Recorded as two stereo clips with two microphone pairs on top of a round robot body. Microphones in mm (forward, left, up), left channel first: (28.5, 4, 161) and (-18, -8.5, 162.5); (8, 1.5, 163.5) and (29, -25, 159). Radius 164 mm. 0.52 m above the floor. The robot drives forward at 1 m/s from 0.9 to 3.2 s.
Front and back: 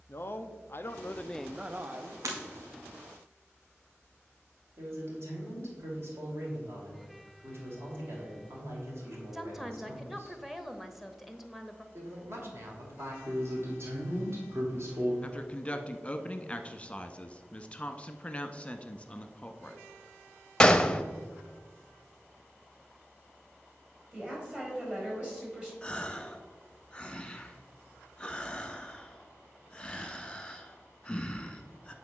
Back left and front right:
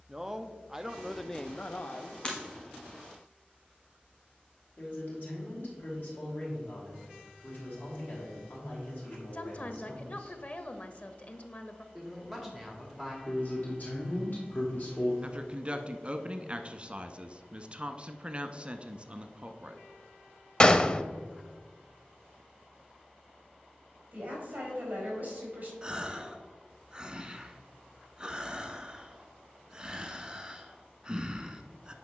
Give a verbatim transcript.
No, I don't know the name, not I. It was a determined, purposeful ringing of, which was altogether unlike its usual Sometimes I could not resonance. prevail on myself to enter my laboratory. We will rush now back. It was a determined, purposeful. After conducting opening exercises, Miz Thompson pronounced sentence on the culprit. The outside of the letter was super.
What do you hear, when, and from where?
0.1 s a man speaking: 15° left, 0.8 m; by 2.1 s 170° left, 0.9 m
2.2 s breaking glass: 165° right, 1.4 m
4.8 s a man speaking: 165° left, 3 m
9.3 s a woman speaking: 110° left, 1.1 m
11.9 s a man speaking: 145° right, 2.5 m
13.2 s a man speaking: 170° left, 1.7 m
15.2 s a woman speaking: 35° right, 0.9 m
20.6 s a gunshot: 75° left, 0.7 m
24.1 s a woman speaking: 95° right, 4 m
25.8 s a gasp: 40° right, 1.2 m